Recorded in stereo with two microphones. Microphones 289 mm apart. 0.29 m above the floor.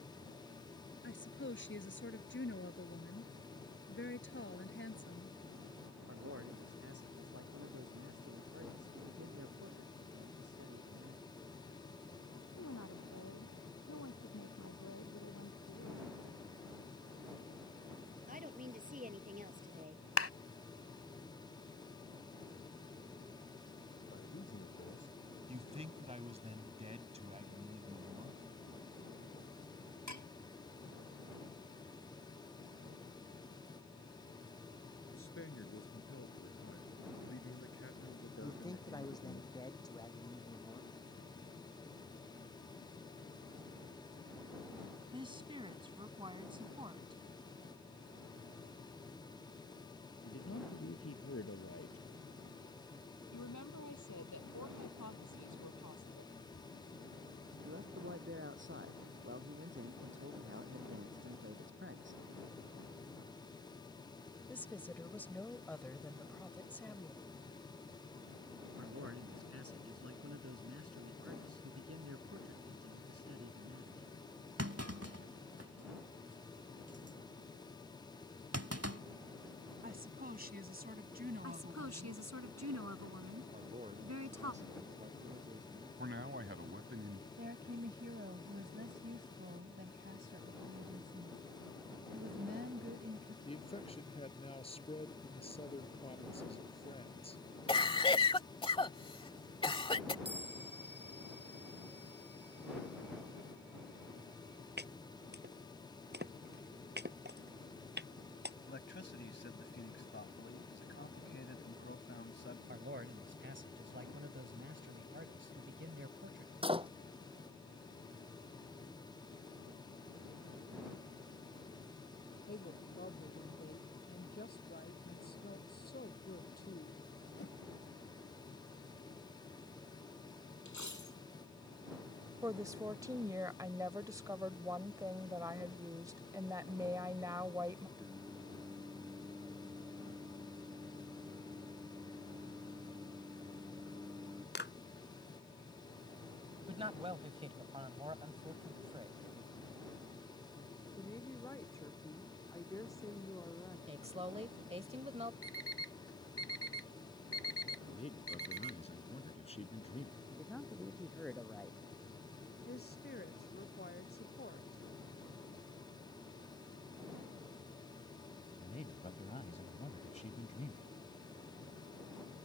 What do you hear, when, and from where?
1.0 s a woman speaking: 40° left (ahead or behind)
6.1 s a man speaking: 55° right (ahead or behind)
12.6 s a woman speaking: 65° left (ahead or behind)
18.3 s a woman speaking: 30° right (ahead or behind)
20.2 s a clap: 55° left (ahead or behind)
24.1 s a man speaking: 40° left (ahead or behind)
25.5 s a man speaking: 20° right (ahead or behind)
30.1 s dishes clattering: 70° right (ahead or behind)
35.1 s a man speaking: 50° left (ahead or behind)
38.4 s a man speaking: 15° left (ahead or behind)
45.1 s a woman speaking: 15° right (ahead or behind)
50.2 s a man speaking: 50° left (ahead or behind)
53.3 s a woman speaking: 85° left
56.4 s a child speaking: 25° left (ahead or behind)
57.6 s a man speaking: 40° right (ahead or behind)
64.5 s a woman speaking: 5° left (ahead or behind)
68.8 s a man speaking: 55° right (ahead or behind)
74.6 s a clunk: 55° right (ahead or behind)
79.8 s a woman speaking: 35° right (ahead or behind)
81.4 s a woman speaking: 60° right (ahead or behind)
83.5 s a man speaking: 25° right (ahead or behind)
86.0 s a man speaking: 40° right (ahead or behind)
87.4 s a woman speaking: 35° right (ahead or behind)
93.5 s a man speaking: 20° left (ahead or behind)
97.7 s a cough: 20° left (ahead or behind)
100.2 s a bell: 35° right (ahead or behind)
104.8 s chopping: 35° right (ahead or behind)
108.7 s a man speaking: 40° left (ahead or behind)
112.7 s a man speaking: 40° right (ahead or behind)
116.6 s a door slam: 20° right (ahead or behind)
122.5 s a woman speaking: 35° left (ahead or behind)
127.4 s a whoosh: 35° left (ahead or behind)
130.7 s a dropped coin: 75° left (ahead or behind)
132.4 s a woman speaking: 10° right (ahead or behind)
138.0 s singing: 5° right (ahead or behind)
144.6 s a clap: 40° left (ahead or behind)
146.7 s a man speaking: 20° right (ahead or behind)
151.0 s a woman speaking: 10° left (ahead or behind)
153.9 s a woman speaking: 20° right (ahead or behind)
155.4 s an alarm clock: 50° left (ahead or behind)
157.8 s a man speaking: 20° left (ahead or behind)
160.3 s a man speaking: 5° left (ahead or behind)
162.7 s a woman speaking: 35° left (ahead or behind)
168.6 s a man speaking: 25° left (ahead or behind)